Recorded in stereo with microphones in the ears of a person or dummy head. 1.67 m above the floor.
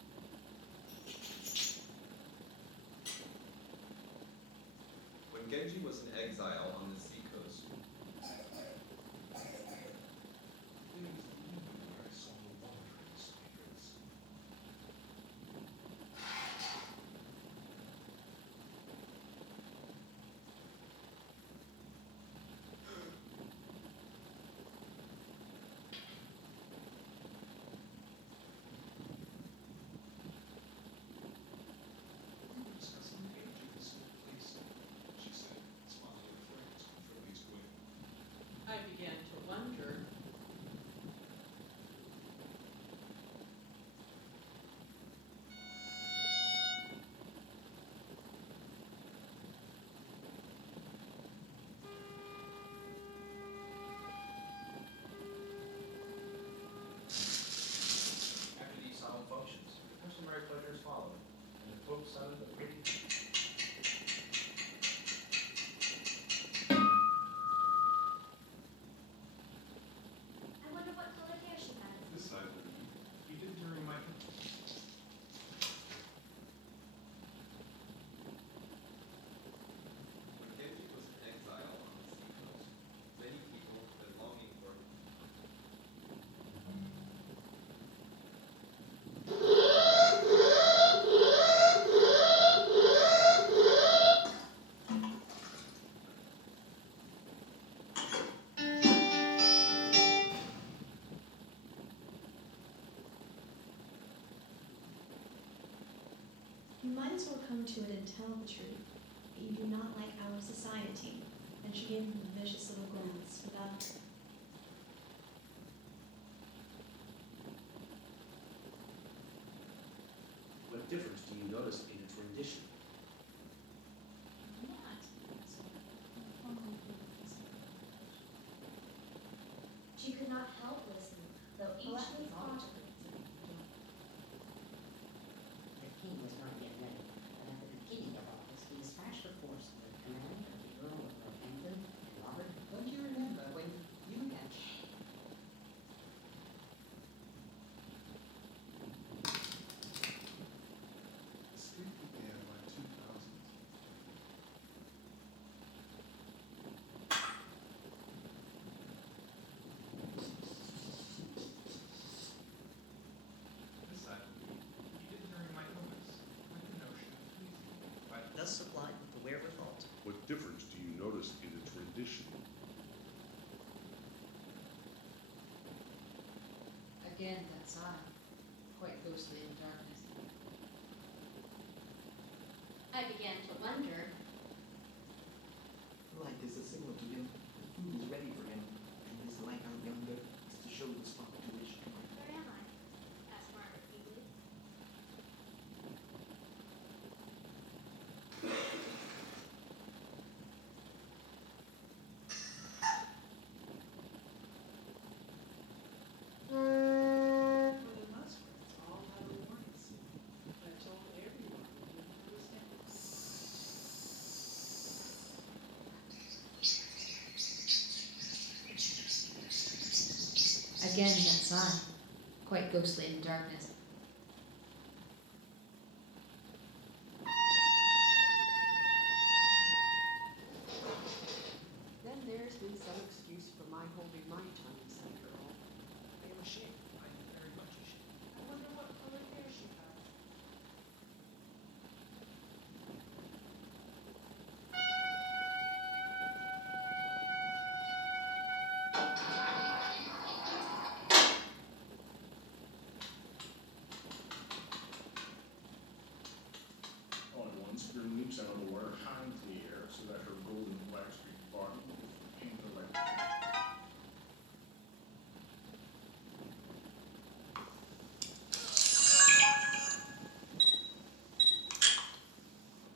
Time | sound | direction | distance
0.9 | keys jangling | 5° left (ahead or behind) | 1.1 m
3.0 | a squeak | 50° left (ahead or behind) | 1.7 m
5.3 | a man speaking | 60° left (ahead or behind) | 0.9 m
8.2 | a cough | 30° right (ahead or behind) | 0.9 m
10.9 | a man speaking | 5° right (ahead or behind) | 1.6 m
16.1 | dishes clattering | 50° left (ahead or behind) | 1.2 m
22.8 | a gasp | 55° right (ahead or behind) | 0.8 m
25.9 | a dropped coin | 15° right (ahead or behind) | 1.9 m
32.5 | a man speaking | 65° right (ahead or behind) | 1.4 m
38.7 | a woman speaking | 65° right (ahead or behind) | 1.7 m
45.5 | a violin | 65° right (ahead or behind) | 0.6 m
51.8 | a flute | 5° left (ahead or behind) | 1.1 m
57.1 | crumpling | 85° right | 0.6 m
58.6 | a man speaking | 40° right (ahead or behind) | 1.1 m
62.8 | ticking | 65° right (ahead or behind) | 1.2 m
66.7 | a guitar | 25° left (ahead or behind) | 1.0 m
70.6 | a woman speaking | 60° right (ahead or behind) | 0.6 m
72.1 | a man speaking | 40° left (ahead or behind) | 1.4 m
74.2 | sawing | 45° right (ahead or behind) | 0.6 m
80.4 | a man speaking | 85° right | 1.0 m
86.5 | a ringtone | 50° right (ahead or behind) | 1.8 m
89.3 | an alarm | 35° right (ahead or behind) | 0.8 m
94.2 | a toilet flushing | 50° left (ahead or behind) | 0.5 m
98.6 | a guitar | 50° right (ahead or behind) | 1.7 m
100.3 | an explosion | 40° right (ahead or behind) | 1.8 m
106.8 | a woman speaking | 40° right (ahead or behind) | 1.0 m
113.8 | keys jangling | 35° left (ahead or behind) | 0.9 m
120.7 | a man speaking | 70° right (ahead or behind) | 1.7 m
124.5 | a woman speaking | 10° left (ahead or behind) | 0.8 m
130.0 | a woman speaking | 65° right (ahead or behind) | 1.6 m
131.8 | a woman speaking | 30° right (ahead or behind) | 0.7 m
135.8 | a man speaking | 35° left (ahead or behind) | 1.1 m
142.7 | a man speaking | 25° right (ahead or behind) | 1.1 m
144.5 | whispering | 60° left (ahead or behind) | 1.0 m
149.2 | a crack | 65° left (ahead or behind) | 0.5 m
151.6 | a man speaking | 65° right (ahead or behind) | 1.2 m
157.1 | a camera shutter | 35° right (ahead or behind) | 1.0 m
160.1 | writing | 55° right (ahead or behind) | 1.5 m
163.9 | a man speaking | 5° right (ahead or behind) | 1.7 m
168.3 | a man speaking | 70° left (ahead or behind) | 0.7 m
170.0 | a man speaking | 15° left (ahead or behind) | 0.6 m
177.0 | a woman speaking | 70° left (ahead or behind) | 0.9 m
182.9 | a woman speaking | 50° right (ahead or behind) | 1.5 m
186.1 | a man speaking | 5° left (ahead or behind) | 0.9 m
192.1 | a woman speaking | 15° right (ahead or behind) | 1.5 m
198.3 | a cough | 65° right (ahead or behind) | 0.8 m
202.3 | breathing | 60° right (ahead or behind) | 0.6 m
206.5 | a flute | 75° left (ahead or behind) | 0.6 m
207.8 | a woman speaking | 30° right (ahead or behind) | 1.3 m
212.7 | a hiss | 15° left (ahead or behind) | 0.7 m
216.1 | a bird | 55° right (ahead or behind) | 1.4 m
220.8 | a woman speaking | 50° right (ahead or behind) | 0.6 m
227.2 | a trumpet | 60° right (ahead or behind) | 0.7 m
230.4 | a squeak | 15° left (ahead or behind) | 1.0 m
232.0 | a woman speaking | 20° right (ahead or behind) | 0.5 m
236.2 | a man speaking | 65° left (ahead or behind) | 0.6 m
238.3 | a woman speaking | 65° right (ahead or behind) | 1.8 m
244.7 | a trumpet | 60° right (ahead or behind) | 0.8 m
248.9 | a sliding door | 30° right (ahead or behind) | 1.5 m
253.0 | typing on a keyboard | centre (ahead or behind) | 0.6 m
257.3 | a man speaking | 35° left (ahead or behind) | 1.1 m
262.9 | a ringtone | 5° left (ahead or behind) | 1.4 m
267.6 | a camera shutter | 80° right | 0.5 m